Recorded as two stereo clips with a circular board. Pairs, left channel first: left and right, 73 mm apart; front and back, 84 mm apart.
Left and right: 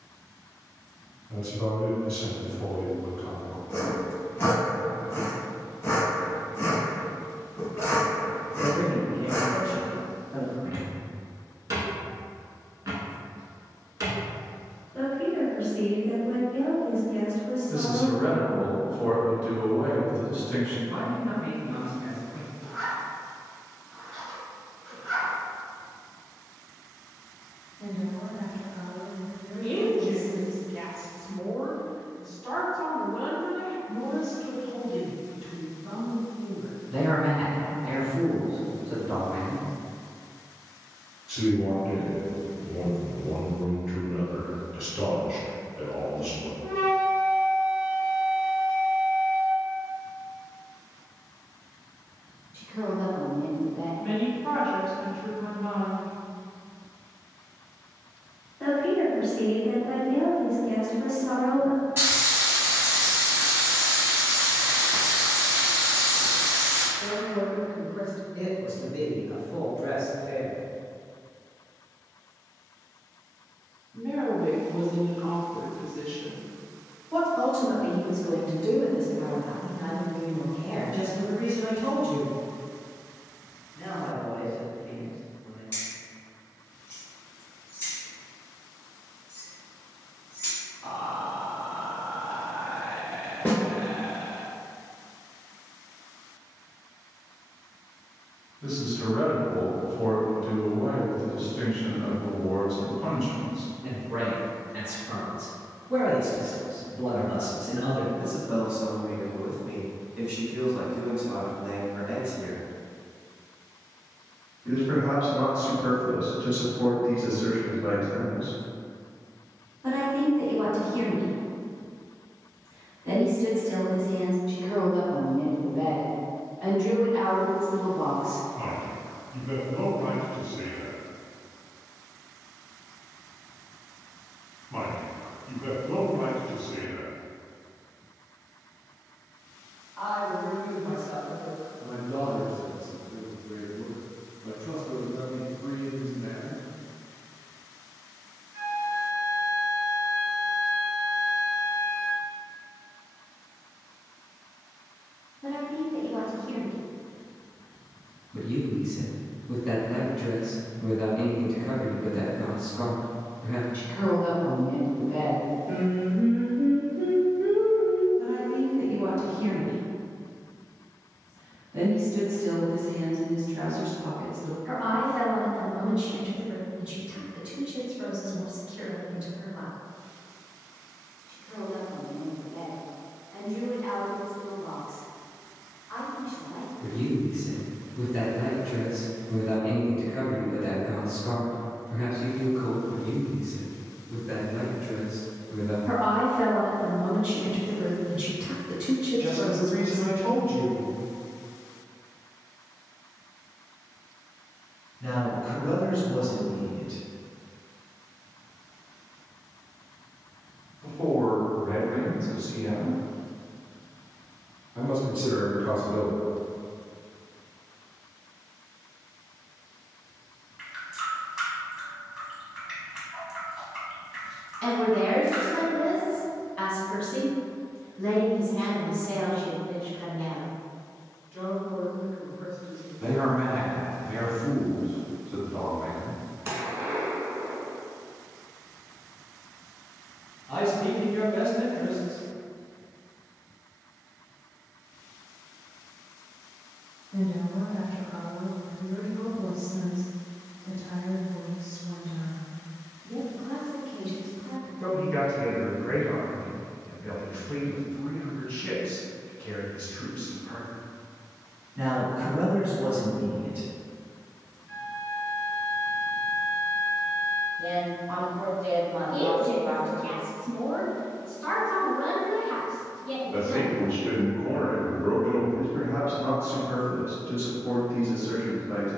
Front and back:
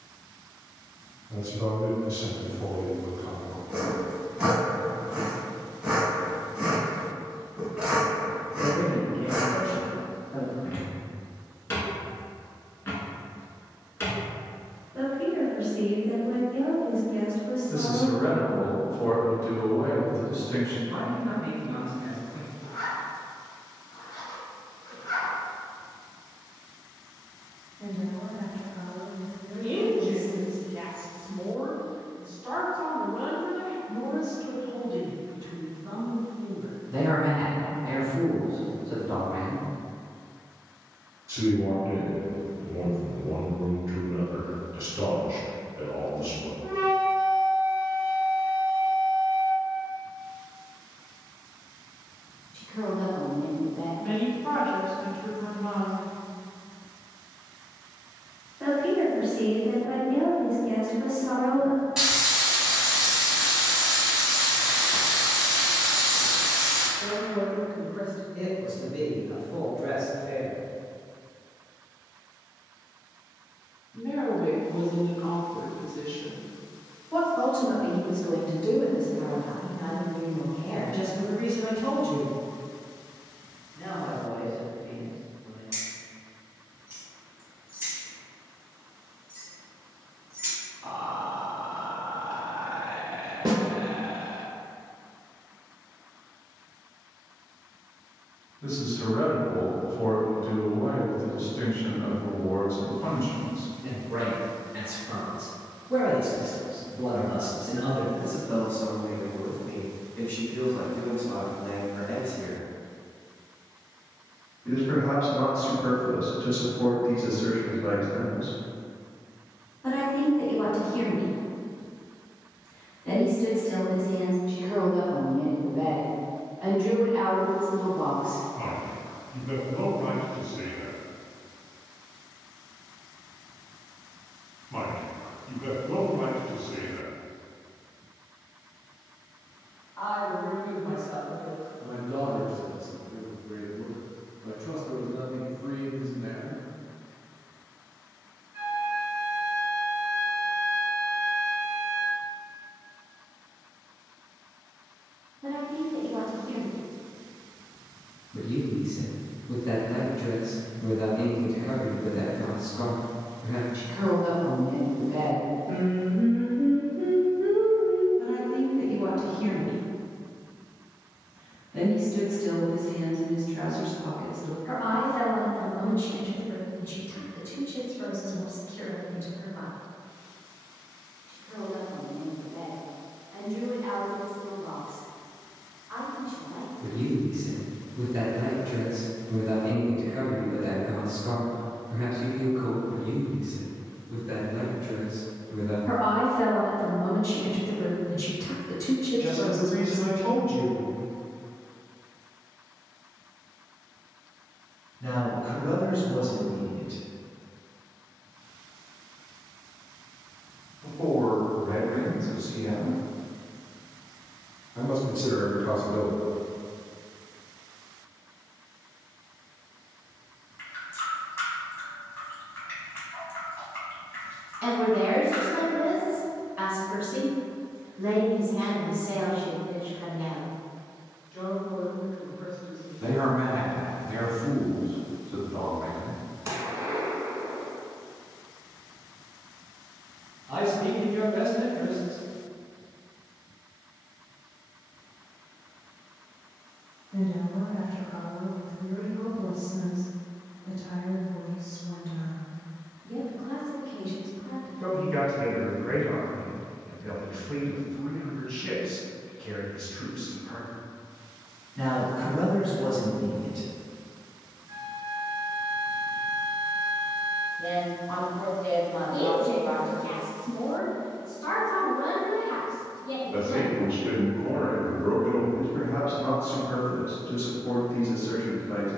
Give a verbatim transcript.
That's about it, except before we will come out. Ready to begin production. Alert. The Peter perceived that when ill his guest was sorrowful. This is heretical, for it would do away with the distinction. Why are you not making non-standard clean? And hour after hour, with very little sleep. Gasps more and starts on the run for the house. Nora stood holding it between thumb and finger. They are mad. They are fools, said the dog man. So he walked in and went from one room to another, astonished at all the smoke. She curled up on the end of the bed. Many projects entered her mind. Though Peter perceived that when ill his guest was sorrow of... Four-cornered, compressed... It was to be a full-dress affair. Merriwick was in an awkward position. What ultimately he was going to do with this power, he neither knew nor cared, just for the reason I told you. Now, my boy, said the Phoenix, when they... This is heretical, for it would do away with the distinction of rewards and punishments. And rank and spurns. Where are these pistols, blunderbusses, and other... I suppose some leave them with me, if she feels like doing so after laying her eggs here. It is perhaps not superfluous to support these assertions by examples. But I think that you ought to hear me. Then he stood still with his hands... She curled up on the end of the bed and drew it out of its little box. Hush. You have no right to say that. My dear, you have no right to say that. I will remove myself a bit. My daughter said something of a brave woman. I trust her would let me free in this manner. But I think that you ought to hear me. But you, he said, with that light dress, without anything to cover you but that gauze scarf, perhaps... She curled up on the end of the bed. But I think that you ought to hear me. Then he stood still with his hands in his trousers pockets. Her eye fell on it the moment she entered the room, and she tucked the two chintz roses more securely into her lap. She curled up on the end of the bed and drew it out of its little box. I think she'll like it. But you, he said, with that light dress, and without anything to cover you but that gauze scarf, perhaps you feel cold. But you, he said, with that light dress, and without... Her eye fell on it the moment she entered the room, and she tucked the two chintz roses... Just for the reason I told you. Now, Carruthers was indeed... For Red Rings of Seattle? I must consider every possibility. And were theirs just like this? Asked Percy, laying his hand on the sail she had finished cutting out. John Merriwick compressed his hand. They are mad. They are fools, said the dog man. I speak in your best interests. And hour after hour, with very hopelessness, the tired voice went on. Yet the classification is practical. So he got together a great army and built a fleet of three hundred ships to carry his troops to part. Now, Carruthers was indeed. Then, on the fourth day of the month, the officer arrived at the gasps more and starts on the run for the house. Yet he... A table stood in the corner and broke it open. It is perhaps not superfluous to support these assertions by example.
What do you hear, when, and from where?
1.3 s a man speaking: 170° left, 1.9 m
3.7 s sawing: 120° left, 1.2 m
8.6 s a man speaking: 80° right, 1.2 m
10.6 s a cupboard door: 60° right, 0.6 m
14.9 s a woman speaking: 140° left, 1.9 m
17.7 s a man speaking: 25° right, 1.5 m
20.9 s a man speaking: 145° right, 2.0 m
22.6 s a zipper: 5° left, 1.7 m
27.8 s a woman speaking: 140° right, 1.3 m
29.6 s a woman speaking: 170° left, 1.1 m
33.9 s a woman speaking: 170° right, 2.0 m
36.9 s a man speaking: 160° right, 1.9 m
41.3 s a man speaking: 170° right, 2.0 m
46.6 s a flute: 145° left, 1.5 m
52.5 s a woman speaking: 65° right, 1.2 m
54.0 s a woman speaking: 40° left, 1.0 m
58.6 s a woman speaking: 135° left, 1.1 m
62.0 s frying: 105° right, 0.9 m
67.0 s a woman speaking: 140° left, 1.0 m
68.3 s a man speaking: 130° left, 1.7 m
73.9 s a woman speaking: 20° right, 1.8 m
77.1 s a woman speaking: 45° left, 1.0 m
80.9 s a man speaking: 45° right, 1.8 m
83.8 s a man speaking: 35° left, 1.3 m
85.7 s keys jangling: 135° left, 1.2 m
90.8 s a rattle: 165° left, 1.7 m
93.5 s a snare drum: 155° left, 0.8 m
98.6 s a man speaking: straight ahead, 1.3 m
103.8 s a man speaking: 130° right, 1.0 m
108.2 s a man speaking: 40° right, 1.0 m
114.7 s a man speaking: 30° right, 1.3 m
119.8 s a woman speaking: 60° right, 1.7 m
124.5 s a woman speaking: 145° right, 1.3 m
128.6 s a man speaking: 55° right, 1.8 m
134.7 s a man speaking: 45° left, 1.1 m
140.0 s a woman speaking: 10° right, 1.8 m
141.8 s a man speaking: 120° left, 1.4 m
148.5 s a flute: 135° right, 1.0 m
155.4 s a woman speaking: 145° left, 1.9 m
158.3 s a man speaking: 5° left, 1.6 m
163.7 s a woman speaking: 145° left, 1.9 m
165.7 s singing: 155° right, 1.0 m
168.2 s a woman speaking: 100° right, 1.5 m
174.7 s a woman speaking: 30° right, 1.3 m
181.3 s a woman speaking: 140° left, 1.8 m
186.8 s a man speaking: 160° left, 1.9 m
192.9 s a man speaking: 175° right, 1.9 m
195.9 s a woman speaking: 20° right, 1.3 m
199.2 s a man speaking: 55° right, 1.6 m
205.0 s a man speaking: 15° left, 1.8 m
210.8 s a man speaking: 150° left, 1.7 m
214.8 s a man speaking: 140° right, 1.5 m
220.6 s a running tap: 20° right, 0.7 m
224.6 s a woman speaking: 145° left, 1.2 m
231.3 s a woman speaking: 75° right, 1.8 m
233.0 s a man speaking: 165° right, 1.3 m
236.4 s a gunshot: 135° right, 0.5 m
240.5 s a man speaking: 145° left, 1.3 m
247.1 s a woman speaking: 50° right, 1.5 m
253.0 s a woman speaking: 175° right, 2.0 m
254.8 s a man speaking: 65° left, 1.1 m
261.8 s a man speaking: 80° right, 1.2 m
264.7 s a flute: 175° left, 1.6 m
267.6 s a woman speaking: 45° right, 1.9 m
269.1 s a woman speaking: 5° left, 1.7 m
273.3 s a man speaking: 150° left, 1.3 m
275.5 s a man speaking: 50° right, 1.6 m